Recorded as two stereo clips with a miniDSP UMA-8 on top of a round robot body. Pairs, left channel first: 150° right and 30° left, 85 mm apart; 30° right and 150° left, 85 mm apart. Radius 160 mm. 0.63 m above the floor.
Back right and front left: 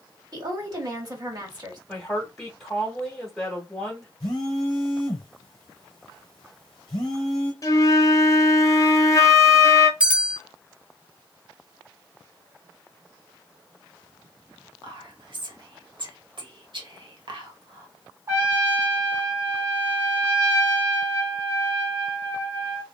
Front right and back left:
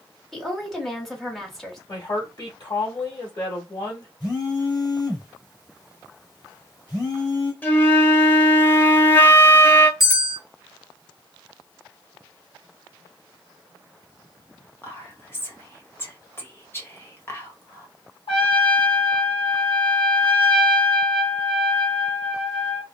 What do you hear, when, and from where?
0.3 s a woman speaking: 55° left, 1.6 m
1.9 s a woman speaking: 65° right, 1.4 m
4.2 s a phone buzzing: 105° right, 0.6 m
7.6 s a flute: 100° right, 0.7 m
10.0 s a bell: 45° right, 1.4 m
14.8 s whispering: 30° left, 1.3 m
18.3 s a trumpet: 25° right, 1.8 m